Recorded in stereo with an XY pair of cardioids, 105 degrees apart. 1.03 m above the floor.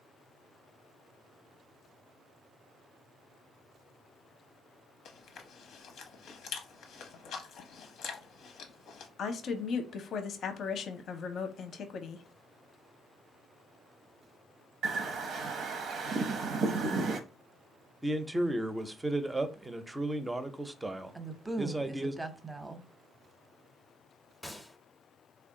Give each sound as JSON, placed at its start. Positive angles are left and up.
{"t": 5.0, "sound": "chewing", "azimuth_deg": 70, "distance_m": 0.7}
{"t": 9.2, "sound": "a woman speaking", "azimuth_deg": 55, "distance_m": 0.7}
{"t": 14.8, "sound": "a bird", "azimuth_deg": -65, "distance_m": 0.6}
{"t": 18.0, "sound": "a man speaking", "azimuth_deg": -15, "distance_m": 0.5}
{"t": 21.1, "sound": "a woman speaking", "azimuth_deg": -15, "distance_m": 0.6}
{"t": 24.4, "sound": "a gunshot", "azimuth_deg": 5, "distance_m": 0.6}